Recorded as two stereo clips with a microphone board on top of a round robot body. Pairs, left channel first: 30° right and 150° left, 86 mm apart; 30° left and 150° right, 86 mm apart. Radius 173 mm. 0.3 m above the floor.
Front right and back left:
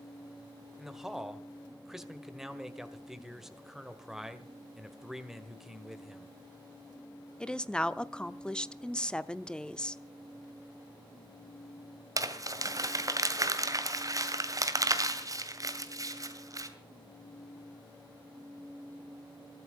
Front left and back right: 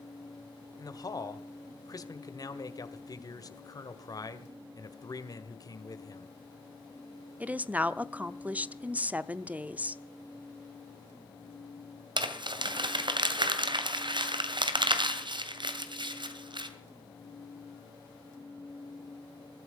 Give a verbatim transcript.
In the hall, Crispin could now make out the figures of Colonel Pride and of three men who came with him. It is now accomplished in seven days.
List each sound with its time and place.
0.8 s a man speaking: 65° left, 1.8 m
7.4 s a woman speaking: 100° right, 1.0 m
12.2 s crumpling: 165° right, 2.5 m